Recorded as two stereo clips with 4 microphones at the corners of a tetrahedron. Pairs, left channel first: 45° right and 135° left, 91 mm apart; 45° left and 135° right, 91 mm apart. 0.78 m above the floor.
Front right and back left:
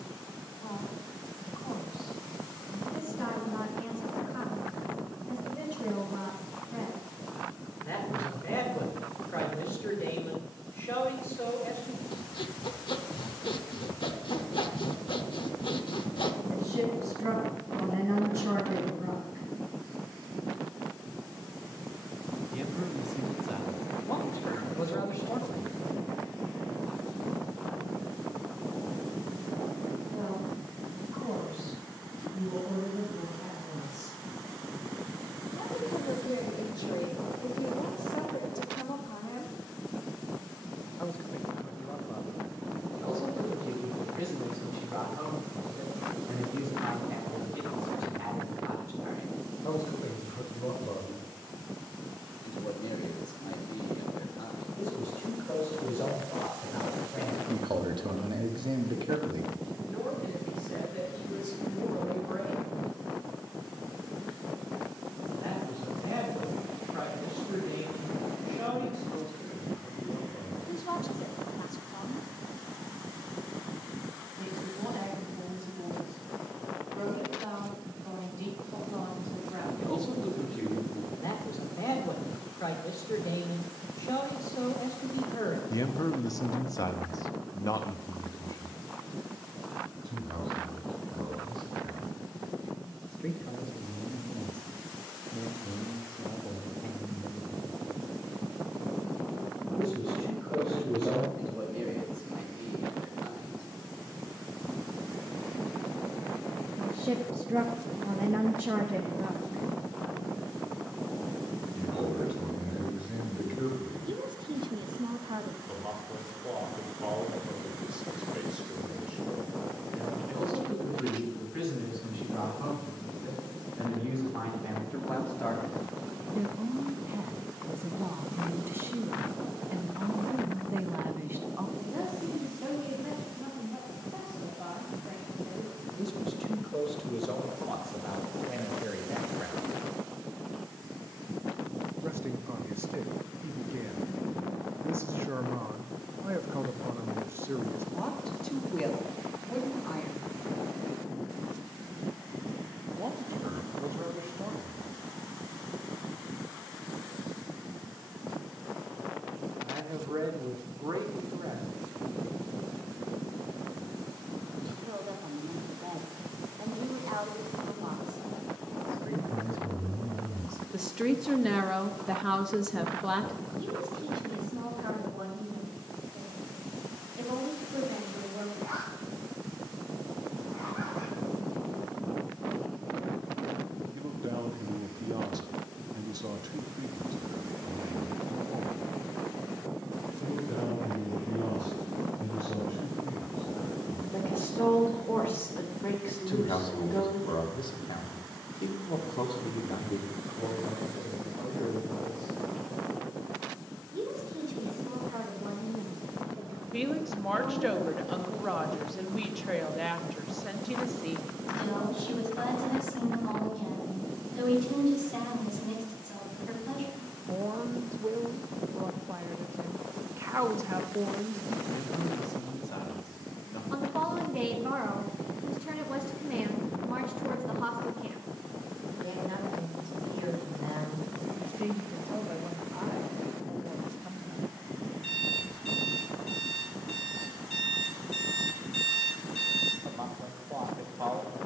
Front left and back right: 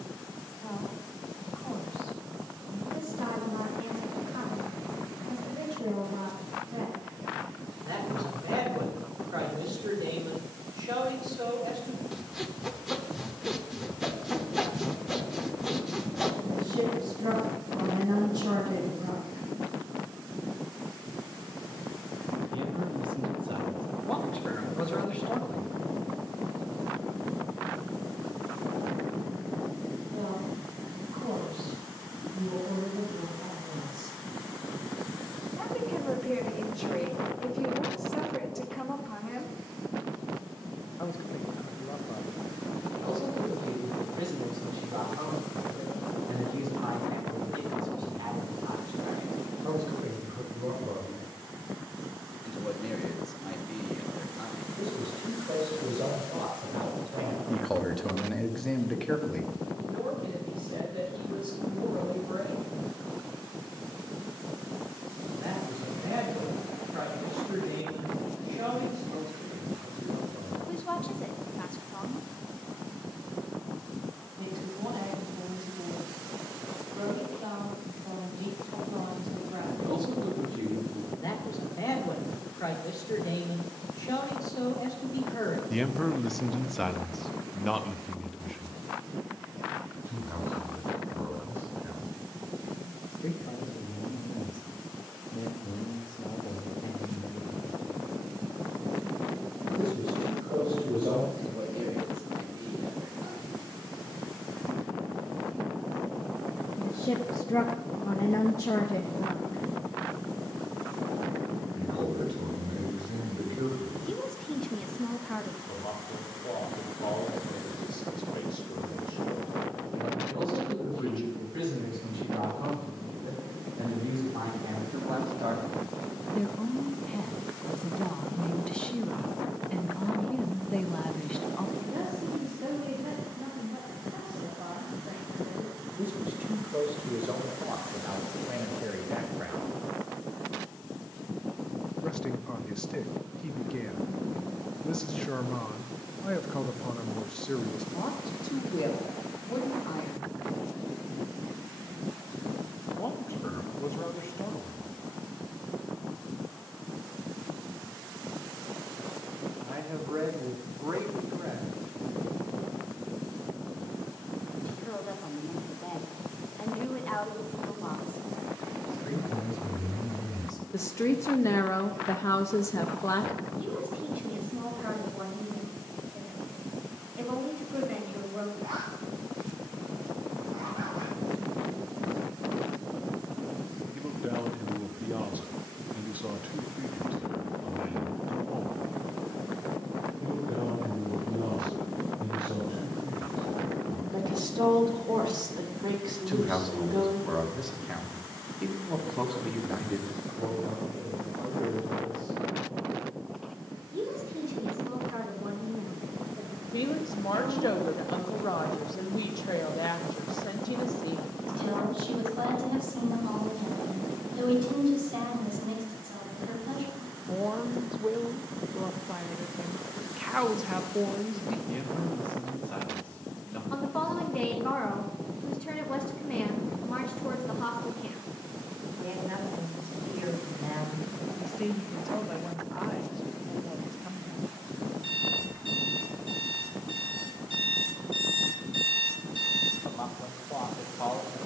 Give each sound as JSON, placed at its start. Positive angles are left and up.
{"t": 0.6, "sound": "a woman speaking", "azimuth_deg": -25, "distance_m": 2.5}
{"t": 2.9, "sound": "a woman speaking", "azimuth_deg": -150, "distance_m": 4.5}
{"t": 7.8, "sound": "a man speaking", "azimuth_deg": -105, "distance_m": 2.5}
{"t": 12.1, "sound": "sawing", "azimuth_deg": -50, "distance_m": 0.8}
{"t": 16.4, "sound": "a woman speaking", "azimuth_deg": -165, "distance_m": 5.5}
{"t": 22.5, "sound": "a man speaking", "azimuth_deg": -140, "distance_m": 1.0}
{"t": 24.1, "sound": "a man speaking", "azimuth_deg": -25, "distance_m": 1.2}
{"t": 30.1, "sound": "a woman speaking", "azimuth_deg": -160, "distance_m": 5.5}
{"t": 35.5, "sound": "a woman speaking", "azimuth_deg": -40, "distance_m": 1.7}
{"t": 41.0, "sound": "a man speaking", "azimuth_deg": 15, "distance_m": 0.8}
{"t": 43.0, "sound": "a man speaking", "azimuth_deg": -165, "distance_m": 4.0}
{"t": 49.6, "sound": "a man speaking", "azimuth_deg": -95, "distance_m": 2.0}
{"t": 52.4, "sound": "a man speaking", "azimuth_deg": -40, "distance_m": 1.3}
{"t": 54.8, "sound": "a man speaking", "azimuth_deg": -125, "distance_m": 3.5}
{"t": 57.5, "sound": "a man speaking", "azimuth_deg": 130, "distance_m": 1.0}
{"t": 59.8, "sound": "a woman speaking", "azimuth_deg": -130, "distance_m": 4.0}
{"t": 65.4, "sound": "a man speaking", "azimuth_deg": -165, "distance_m": 4.0}
{"t": 69.1, "sound": "a man speaking", "azimuth_deg": -125, "distance_m": 1.8}
{"t": 70.7, "sound": "a woman speaking", "azimuth_deg": -30, "distance_m": 0.8}
{"t": 74.4, "sound": "a woman speaking", "azimuth_deg": -165, "distance_m": 4.0}
{"t": 79.8, "sound": "a man speaking", "azimuth_deg": -125, "distance_m": 1.6}
{"t": 81.2, "sound": "a man speaking", "azimuth_deg": 0, "distance_m": 1.5}
{"t": 85.7, "sound": "a man speaking", "azimuth_deg": -40, "distance_m": 0.5}
{"t": 90.0, "sound": "a man speaking", "azimuth_deg": 165, "distance_m": 2.5}
{"t": 93.0, "sound": "a man speaking", "azimuth_deg": 30, "distance_m": 1.2}
{"t": 99.8, "sound": "a man speaking", "azimuth_deg": -130, "distance_m": 4.5}
{"t": 101.3, "sound": "a man speaking", "azimuth_deg": -160, "distance_m": 3.5}
{"t": 106.8, "sound": "a woman speaking", "azimuth_deg": 80, "distance_m": 0.7}
{"t": 111.7, "sound": "a man speaking", "azimuth_deg": -150, "distance_m": 2.5}
{"t": 114.0, "sound": "a woman speaking", "azimuth_deg": 130, "distance_m": 0.8}
{"t": 115.7, "sound": "a man speaking", "azimuth_deg": 60, "distance_m": 1.5}
{"t": 120.3, "sound": "a man speaking", "azimuth_deg": -150, "distance_m": 4.5}
{"t": 124.9, "sound": "a man speaking", "azimuth_deg": -115, "distance_m": 1.7}
{"t": 126.3, "sound": "a woman speaking", "azimuth_deg": 115, "distance_m": 0.6}
{"t": 131.8, "sound": "a woman speaking", "azimuth_deg": -140, "distance_m": 2.0}
{"t": 136.0, "sound": "a man speaking", "azimuth_deg": -135, "distance_m": 1.1}
{"t": 142.0, "sound": "a man speaking", "azimuth_deg": 120, "distance_m": 0.5}
{"t": 147.9, "sound": "a woman speaking", "azimuth_deg": 35, "distance_m": 1.3}
{"t": 153.0, "sound": "a man speaking", "azimuth_deg": 95, "distance_m": 0.9}
{"t": 159.6, "sound": "a man speaking", "azimuth_deg": 170, "distance_m": 1.2}
{"t": 164.7, "sound": "a woman speaking", "azimuth_deg": 115, "distance_m": 1.1}
{"t": 168.8, "sound": "a man speaking", "azimuth_deg": 90, "distance_m": 2.5}
{"t": 170.7, "sound": "a woman speaking", "azimuth_deg": 60, "distance_m": 0.5}
{"t": 173.6, "sound": "a woman speaking", "azimuth_deg": 155, "distance_m": 2.5}
{"t": 178.6, "sound": "a zipper", "azimuth_deg": -165, "distance_m": 5.5}
{"t": 183.9, "sound": "a man speaking", "azimuth_deg": 155, "distance_m": 0.8}
{"t": 190.2, "sound": "a man speaking", "azimuth_deg": -120, "distance_m": 3.0}
{"t": 194.1, "sound": "a woman speaking", "azimuth_deg": -110, "distance_m": 2.5}
{"t": 196.2, "sound": "a man speaking", "azimuth_deg": -50, "distance_m": 1.2}
{"t": 200.2, "sound": "a man speaking", "azimuth_deg": -160, "distance_m": 4.5}
{"t": 203.9, "sound": "a woman speaking", "azimuth_deg": 180, "distance_m": 2.5}
{"t": 206.7, "sound": "a woman speaking", "azimuth_deg": 50, "distance_m": 0.8}
{"t": 211.5, "sound": "a woman speaking", "azimuth_deg": -140, "distance_m": 5.5}
{"t": 217.3, "sound": "a woman speaking", "azimuth_deg": 150, "distance_m": 0.6}
{"t": 221.7, "sound": "a man speaking", "azimuth_deg": -20, "distance_m": 1.5}
{"t": 223.7, "sound": "a woman speaking", "azimuth_deg": 95, "distance_m": 0.9}
{"t": 229.0, "sound": "a woman speaking", "azimuth_deg": 165, "distance_m": 2.5}
{"t": 231.4, "sound": "a woman speaking", "azimuth_deg": 135, "distance_m": 0.7}
{"t": 235.0, "sound": "an alarm clock", "azimuth_deg": -130, "distance_m": 4.5}
{"t": 239.8, "sound": "a man speaking", "azimuth_deg": 100, "distance_m": 0.9}